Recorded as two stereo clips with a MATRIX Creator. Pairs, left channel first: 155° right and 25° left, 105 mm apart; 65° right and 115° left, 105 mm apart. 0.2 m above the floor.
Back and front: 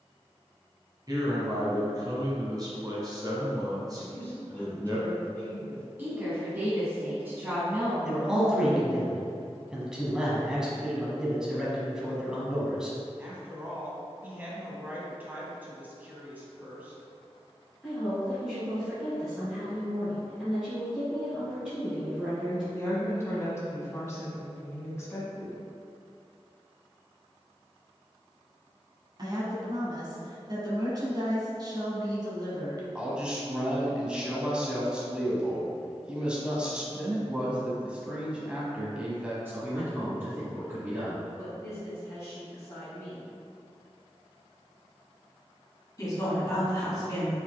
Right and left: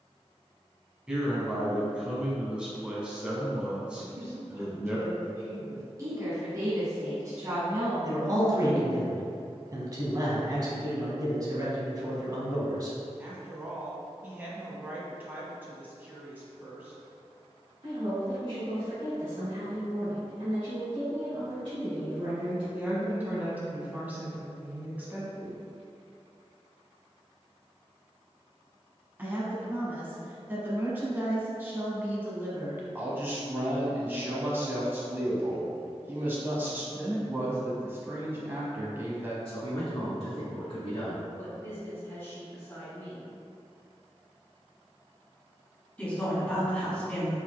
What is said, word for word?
Here am I been coming to this place seven months You're so and never. punctual. The baby was eager for David's sake to try They milk. were all three eager, and the two latter executed on the image erected before their own doors. After all, he had no right or title to this curious purse. I hope that you should both forget this unhappy morning, and that you will give me an opportunity of rendering to The argument turned out to be far simpler than he had expected. I have to promise that the merchandise shall be delivered. I'll just run and show myself to Leopold. He must not suspect. Then it was that the strange actor gave that So we went home to think what could be done. What business has she beside me? He's going about the house again.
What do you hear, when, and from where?
1.1 s a man speaking: 35° left, 1.4 m
4.0 s a woman speaking: 150° left, 1.3 m
6.0 s a woman speaking: 80° left, 1.3 m
8.0 s a man speaking: 100° left, 1.2 m
13.2 s a woman speaking: 70° left, 1.1 m
17.8 s a woman speaking: 100° left, 1.9 m
22.7 s a woman speaking: 175° left, 1.4 m
29.2 s a woman speaking: 50° left, 1.3 m
33.0 s a man speaking: 85° left, 1.0 m
36.9 s a man speaking: 85° left, 1.0 m
39.5 s a man speaking: 35° right, 1.9 m
41.4 s a woman speaking: 120° right, 1.7 m
46.0 s a woman speaking: 135° right, 1.7 m